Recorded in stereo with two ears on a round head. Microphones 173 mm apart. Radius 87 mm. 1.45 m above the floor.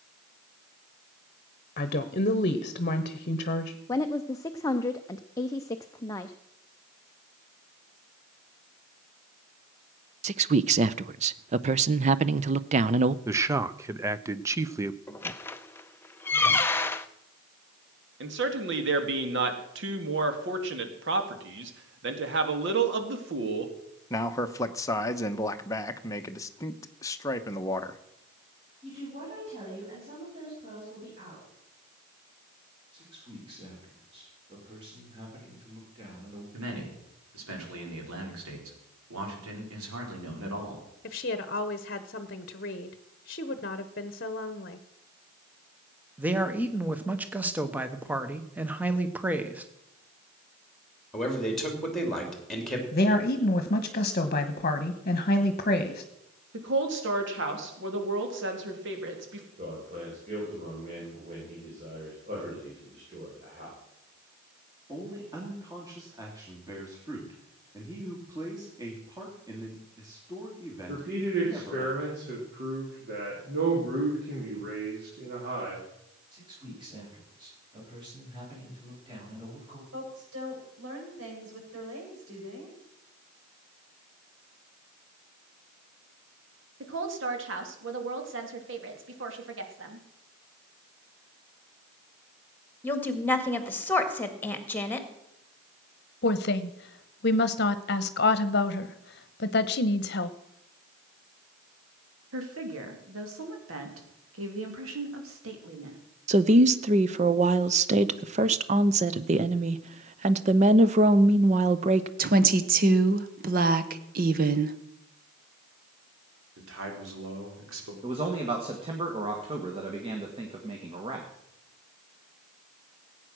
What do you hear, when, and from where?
1.8 s a woman speaking: 40° left (ahead or behind), 1.0 m
3.9 s a woman speaking: 15° left (ahead or behind), 0.5 m
10.2 s a man speaking: 35° right (ahead or behind), 0.5 m
13.2 s a man speaking: 15° right (ahead or behind), 0.5 m
15.1 s a squeak: 10° left (ahead or behind), 0.6 m
18.2 s a man speaking: 65° right (ahead or behind), 2 m
24.1 s a man speaking: 15° left (ahead or behind), 0.8 m
28.8 s a woman speaking: 35° right (ahead or behind), 9 m
32.9 s a man speaking: 25° right (ahead or behind), 3.5 m
36.5 s a man speaking: 90° right, 4.5 m
41.0 s a woman speaking: 45° left (ahead or behind), 0.9 m
46.2 s a man speaking: 10° right (ahead or behind), 1.0 m
51.1 s a man speaking: centre (ahead or behind), 3 m
52.9 s a man speaking: 45° left (ahead or behind), 1.1 m
56.5 s a woman speaking: 70° right (ahead or behind), 3 m
59.6 s a man speaking: 40° right (ahead or behind), 5 m
64.9 s a man speaking: 20° right (ahead or behind), 3 m
70.9 s a man speaking: 55° right (ahead or behind), 3 m
76.3 s a man speaking: 25° right (ahead or behind), 9.5 m
79.9 s a woman speaking: 85° right, 7.5 m
86.8 s a woman speaking: 75° right (ahead or behind), 2.5 m
92.8 s a woman speaking: 10° left (ahead or behind), 1.8 m
96.2 s a woman speaking: 55° left (ahead or behind), 0.9 m
102.3 s a woman speaking: 75° right (ahead or behind), 3 m
106.3 s a woman speaking: 35° right (ahead or behind), 0.7 m
112.2 s a woman speaking: 45° right (ahead or behind), 1.0 m
116.6 s a man speaking: 80° right, 3.5 m
118.0 s a man speaking: 30° right (ahead or behind), 1.7 m